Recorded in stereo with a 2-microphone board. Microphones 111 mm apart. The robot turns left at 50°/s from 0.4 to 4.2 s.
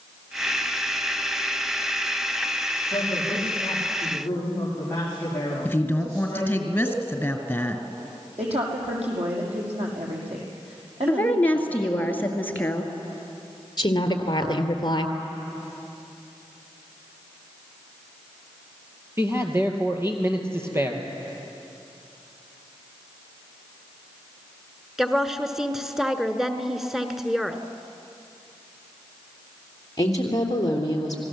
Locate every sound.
2.9 s a man speaking: 85° left, 9 m; by 6.7 s 20° left, 9 m
5.7 s a woman speaking: 15° left (ahead or behind), 1.4 m
8.4 s a woman speaking: 70° right (ahead or behind), 5.5 m
11.1 s a woman speaking: 15° left (ahead or behind), 2 m
13.8 s a woman speaking: 40° left (ahead or behind), 2 m
19.2 s a man speaking: 20° right (ahead or behind), 2.5 m
25.0 s a woman speaking: 5° right (ahead or behind), 1.2 m
30.0 s a woman speaking: 35° left (ahead or behind), 3.5 m